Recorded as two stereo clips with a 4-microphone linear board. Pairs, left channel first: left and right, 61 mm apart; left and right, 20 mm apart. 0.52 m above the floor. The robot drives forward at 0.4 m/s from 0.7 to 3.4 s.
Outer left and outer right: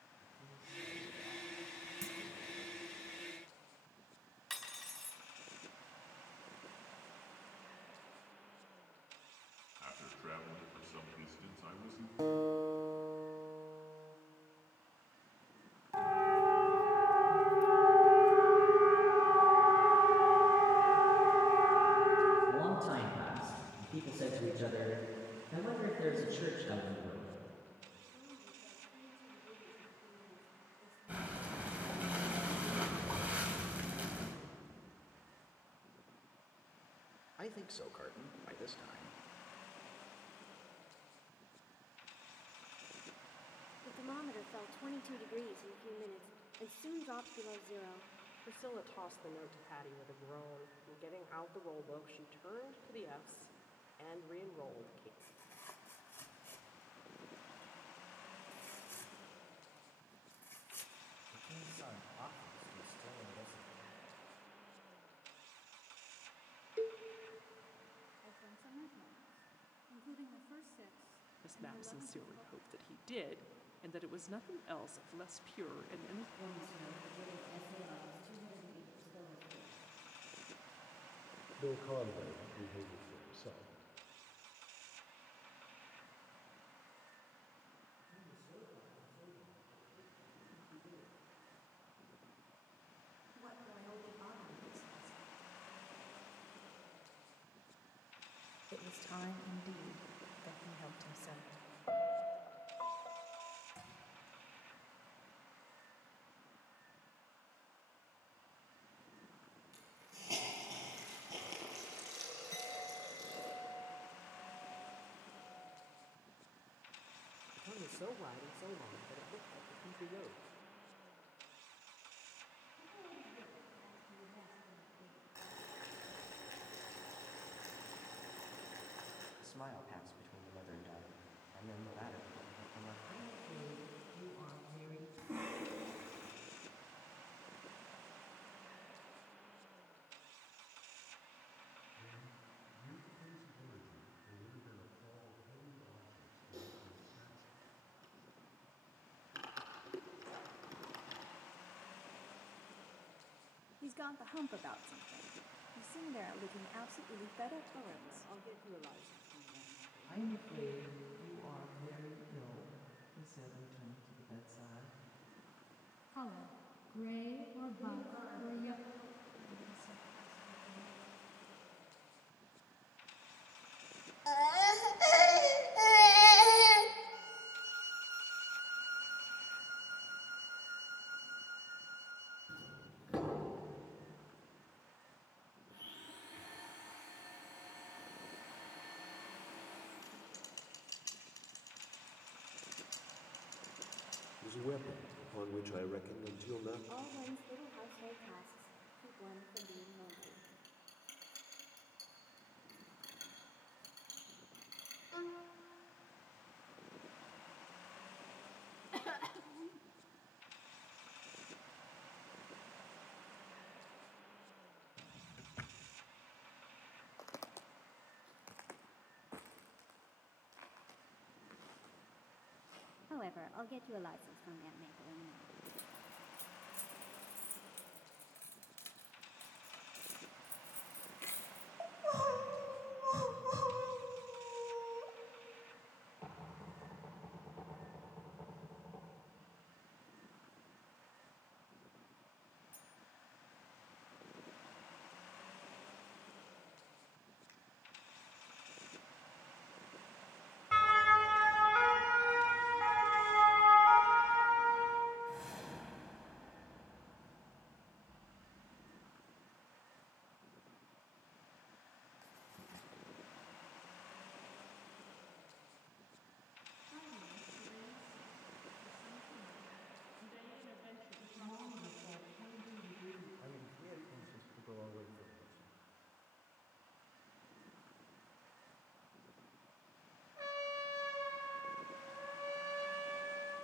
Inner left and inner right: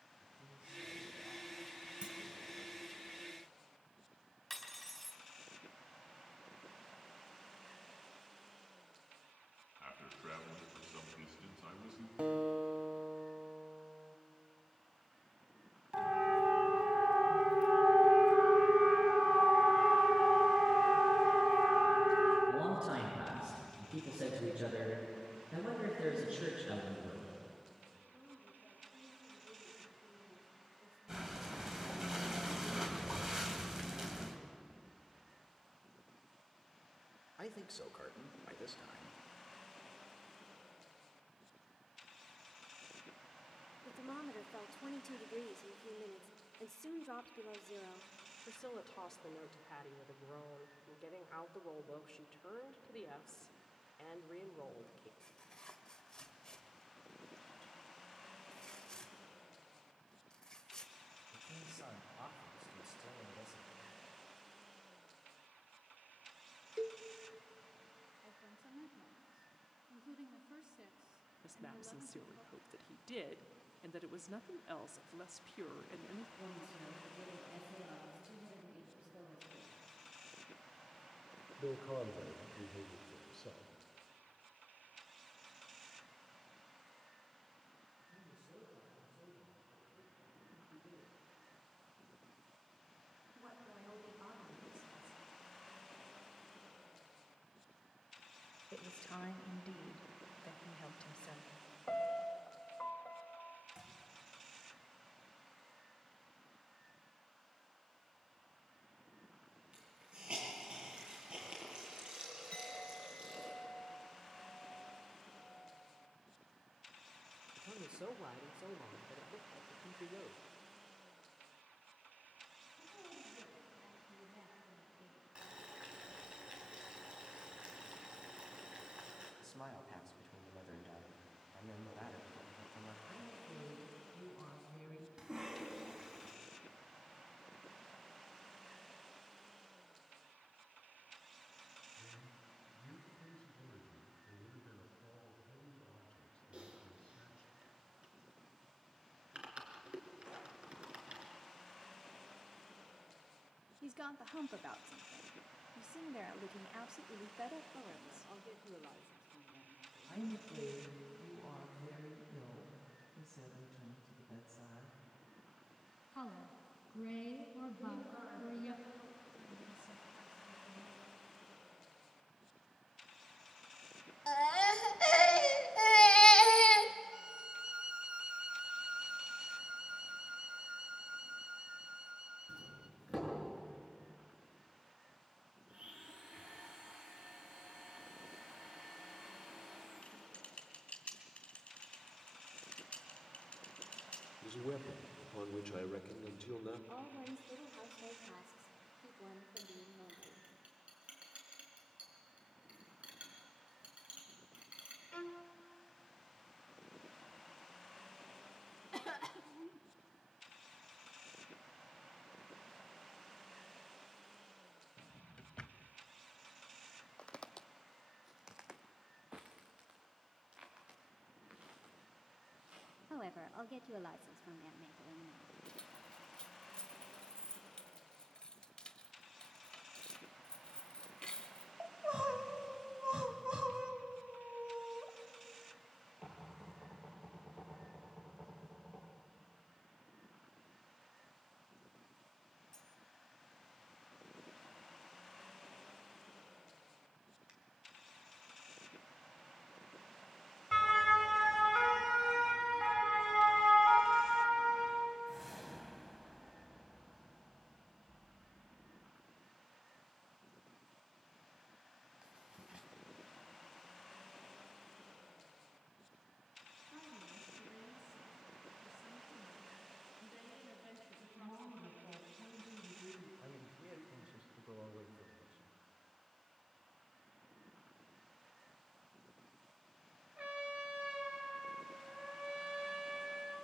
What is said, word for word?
After traveling for some distance, I was in... People said to each other, I wonder if there's a church out in the world. I think so, Carton, by this time. The thermometer fell twenty-two degrees in a few minutes and soon dropped below zero. Priscilla tossed the note to Patty with a groan, and getting out the roll book, she turned to the F's and re-enrolled Kate. The king's son, Octavius, was still invisible. Open some movement, including the first six. Miss Mapp sincerely hoped that he did, and that it was nothing else less pure and anything. Bill Conway behaved for himself. It was time, indeed, that he helped himself. The tunnel was so wide and so long that it looked like a country road. A smile passed between the mother and daughter, and then the latter from her. I'm afraid you are very. He's got the hump about something. He's sitting there looking absolutely fed up. All right, I'll get you a license. I'm afraid you are very ill, he said, returning to the bedside. Color, gray or buff or yellow. A weapon upon which I reckon until now. All one's little household tasks keep one from being lonely. However, I'll get you a license from Aunt Maple in a minute.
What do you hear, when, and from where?
0.2 s a man speaking: 80° right, 6.5 m; by 2.9 s 85° right, 6.5 m
2.0 s a clunk: 60° right (ahead or behind), 2.5 m
4.5 s cutlery clinking: centre (ahead or behind), 2 m
9.8 s a man speaking: 45° right (ahead or behind), 4.5 m
12.2 s a guitar: 80° right, 1.7 m
15.9 s a siren: 55° right (ahead or behind), 5 m; by 22.4 s 75° right (ahead or behind), 8 m
22.5 s a man speaking: 55° right (ahead or behind), 6 m
27.9 s a woman speaking: 45° right (ahead or behind), 8.5 m
31.1 s breathing: 25° right (ahead or behind), 3.5 m
37.4 s a man speaking: 10° left (ahead or behind), 1.5 m
43.9 s a woman speaking: 20° left (ahead or behind), 0.9 m
48.5 s a woman speaking: 25° left (ahead or behind), 1.4 m
55.2 s tearing paper: 35° left (ahead or behind), 2 m
61.3 s a man speaking: 25° right (ahead or behind), 3 m
66.8 s a cowbell: 25° right (ahead or behind), 0.9 m
68.2 s a woman speaking: 40° right (ahead or behind), 1.3 m
71.4 s a woman speaking: 5° right (ahead or behind), 0.7 m
76.4 s a woman speaking: 65° right (ahead or behind), 10 m
81.6 s a man speaking: 15° left (ahead or behind), 2 m
88.0 s a man speaking: 80° right, 9.5 m
93.3 s a woman speaking: 65° right (ahead or behind), 6.5 m
98.7 s a woman speaking: 60° left (ahead or behind), 2.0 m
101.9 s a piano: 85° left, 0.8 m
103.8 s a thud: 50° right (ahead or behind), 8 m
109.7 s a hiss: 65° right (ahead or behind), 9 m
112.5 s a clink: 65° left (ahead or behind), 4.5 m
117.6 s a man speaking: 50° right (ahead or behind), 1.3 m
122.8 s a woman speaking: 60° right (ahead or behind), 4 m
125.3 s boiling: 55° right (ahead or behind), 4 m
129.4 s a man speaking: 10° left (ahead or behind), 3.5 m
133.1 s a woman speaking: 15° left (ahead or behind), 5.5 m
135.2 s a cough: 40° right (ahead or behind), 4.5 m
142.0 s a man speaking: 55° left (ahead or behind), 5 m
146.5 s typing on a keyboard: 65° right (ahead or behind), 3 m
150.2 s a gunshot: 50° right (ahead or behind), 5 m
153.8 s a woman speaking: 40° right (ahead or behind), 0.8 m
157.7 s a woman speaking: 40° right (ahead or behind), 1.6 m
160.1 s a woman speaking: 5° left (ahead or behind), 3.5 m
166.1 s a woman speaking: 40° left (ahead or behind), 4.5 m
167.7 s a woman speaking: 55° right (ahead or behind), 6 m
174.3 s a baby crying: 55° left (ahead or behind), 0.9 m
177.1 s a violin: 55° right (ahead or behind), 0.6 m
182.5 s a doorbell: 15° right (ahead or behind), 8 m
185.7 s a blender: 80° right, 6 m
190.0 s typing on a keyboard: 80° left, 3 m
194.4 s a man speaking: 45° left (ahead or behind), 1.7 m
196.9 s a woman speaking: 30° right (ahead or behind), 1.6 m
199.6 s a clink: 85° right, 5 m
205.1 s a violin: 85° left, 2 m
208.9 s a cough: 20° left (ahead or behind), 0.7 m
215.0 s a drawer: 45° left (ahead or behind), 0.6 m
217.2 s footsteps: 65° left (ahead or behind), 1.2 m; by 222.9 s 65° right (ahead or behind), 7.5 m
223.1 s a woman speaking: 30° right (ahead or behind), 0.8 m
225.7 s keys jangling: 45° left (ahead or behind), 1.4 m
231.8 s crying: 55° right (ahead or behind), 2 m
236.2 s knocking: 40° right (ahead or behind), 7.5 m
242.7 s cutlery clinking: 30° left (ahead or behind), 1.6 m
247.5 s a finger snap: 40° right (ahead or behind), 3.5 m
250.7 s a siren: centre (ahead or behind), 2.5 m; by 255.0 s 45° right (ahead or behind), 6.5 m
255.3 s a whoosh: 5° right (ahead or behind), 1.2 m
262.2 s writing: 55° right (ahead or behind), 4 m
266.9 s a woman speaking: 15° right (ahead or behind), 6 m
271.2 s a woman speaking: 15° right (ahead or behind), 3.5 m
273.4 s a man speaking: 60° right (ahead or behind), 2.5 m
280.4 s a trumpet: 75° right (ahead or behind), 3.5 m